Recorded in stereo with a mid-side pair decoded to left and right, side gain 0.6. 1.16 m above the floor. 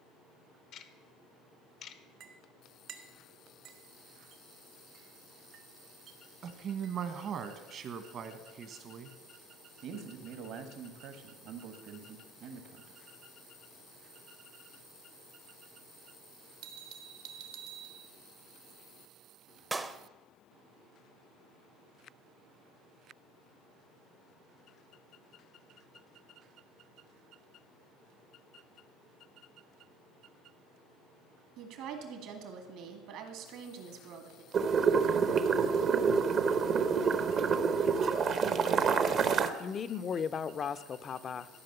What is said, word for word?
A pain in my heart, she replied hastily. The incident made a lasting impression on both Vincent and the Countess. He tried to be gentle with me, but I was strange in this world of his. You needn't worry about Roscoe, Papa.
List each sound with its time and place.
0.7 s ticking: 55° left, 0.7 m
2.2 s a clink: 55° right, 1.5 m
6.4 s a man speaking: 50° right, 1.2 m
9.8 s a man speaking: 65° right, 1.5 m
16.6 s a bell: 65° right, 1.1 m
19.7 s a clap: 20° right, 0.7 m
31.6 s a woman speaking: 70° right, 2.0 m
34.5 s boiling: 45° right, 0.8 m
39.6 s a woman speaking: 40° left, 0.5 m